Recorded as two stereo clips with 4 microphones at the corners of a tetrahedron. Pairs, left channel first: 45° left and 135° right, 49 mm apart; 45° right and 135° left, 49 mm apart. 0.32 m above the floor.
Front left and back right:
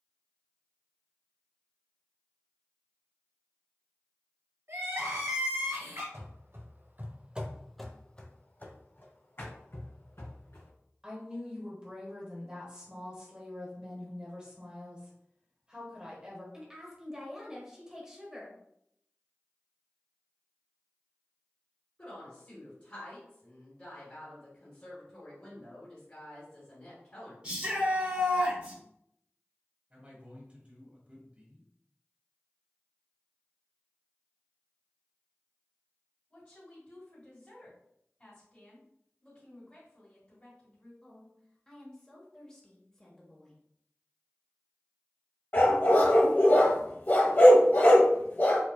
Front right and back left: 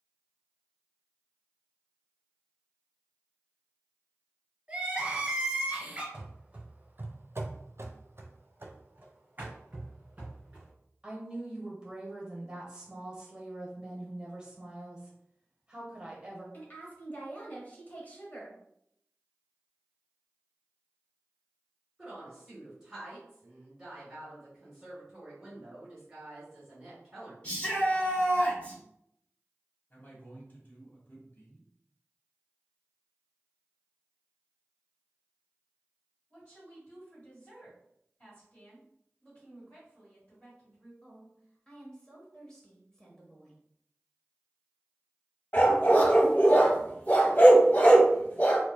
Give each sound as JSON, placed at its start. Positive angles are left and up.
{"t": 4.7, "sound": "crying", "azimuth_deg": -155, "distance_m": 1.2}
{"t": 6.1, "sound": "running footsteps", "azimuth_deg": -155, "distance_m": 1.0}
{"t": 11.0, "sound": "a woman speaking", "azimuth_deg": 180, "distance_m": 1.1}
{"t": 16.5, "sound": "a woman speaking", "azimuth_deg": -65, "distance_m": 1.1}
{"t": 22.0, "sound": "a woman speaking", "azimuth_deg": 55, "distance_m": 1.4}
{"t": 27.4, "sound": "a shout", "azimuth_deg": -85, "distance_m": 1.8}
{"t": 29.9, "sound": "a man speaking", "azimuth_deg": -80, "distance_m": 1.5}
{"t": 36.3, "sound": "a woman speaking", "azimuth_deg": 0, "distance_m": 1.9}
{"t": 41.0, "sound": "a woman speaking", "azimuth_deg": 5, "distance_m": 0.9}
{"t": 45.5, "sound": "a dog barking", "azimuth_deg": 5, "distance_m": 0.7}